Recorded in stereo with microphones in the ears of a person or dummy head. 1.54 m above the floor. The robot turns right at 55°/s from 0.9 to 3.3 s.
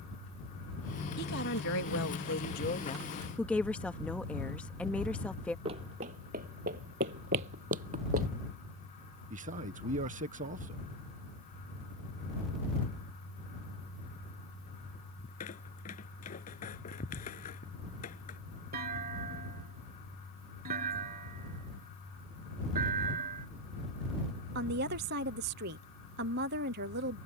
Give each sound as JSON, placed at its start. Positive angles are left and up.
{"t": 1.2, "sound": "a woman speaking", "azimuth_deg": 55}
{"t": 5.7, "sound": "running footsteps", "side_deg": -30}
{"t": 9.3, "sound": "a man speaking", "side_deg": -40}
{"t": 15.2, "sound": "a squeak", "side_deg": 35}
{"t": 18.7, "sound": "a clunk", "side_deg": -50}
{"t": 24.6, "sound": "a woman speaking", "side_deg": -50}